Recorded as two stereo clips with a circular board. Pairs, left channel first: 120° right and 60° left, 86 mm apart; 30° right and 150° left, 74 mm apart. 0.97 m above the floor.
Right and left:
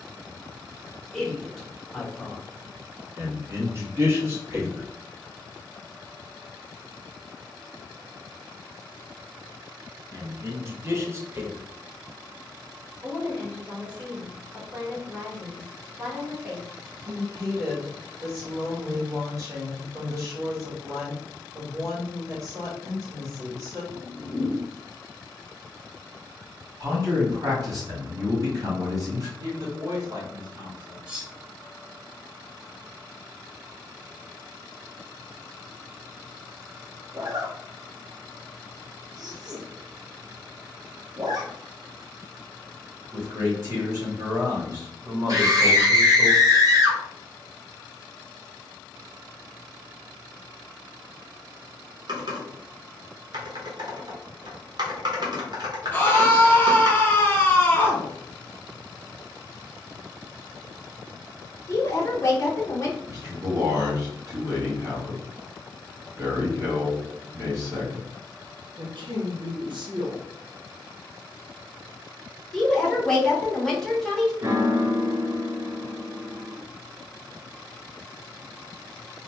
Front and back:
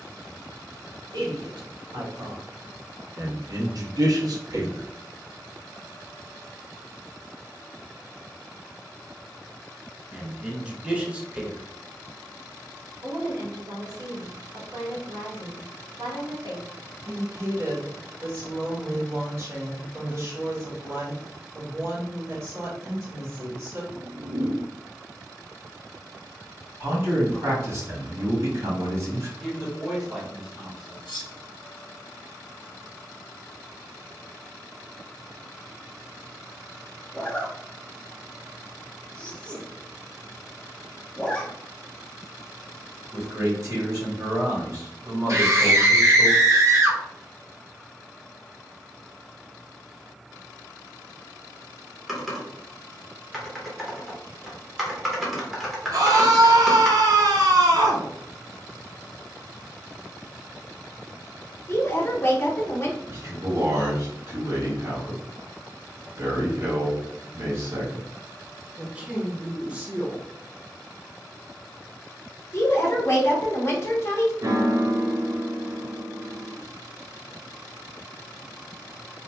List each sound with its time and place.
1.1 s a man speaking: 150° left, 1.4 m
3.2 s a man speaking: 120° left, 1.1 m
10.1 s a man speaking: 85° left, 0.7 m
13.0 s a woman speaking: 130° left, 1.4 m
17.1 s a woman speaking: 105° left, 1.5 m
23.9 s a whoosh: 145° left, 0.8 m
26.8 s a man speaking: 100° left, 1.8 m
29.4 s a woman speaking: 65° left, 1.0 m
31.1 s cutlery clinking: 20° right, 0.9 m
37.1 s a zipper: 45° left, 0.7 m
43.1 s a man speaking: 105° left, 1.6 m
45.3 s a scream: 105° left, 1.3 m
52.1 s typing on a keyboard: 60° left, 1.0 m
55.9 s a scream: 175° left, 0.9 m
61.7 s a woman speaking: 75° right, 0.9 m
63.1 s a man speaking: 105° left, 1.8 m
68.8 s a woman speaking: 75° left, 1.0 m
72.5 s a woman speaking: 40° right, 0.9 m
74.4 s a piano: 115° left, 0.5 m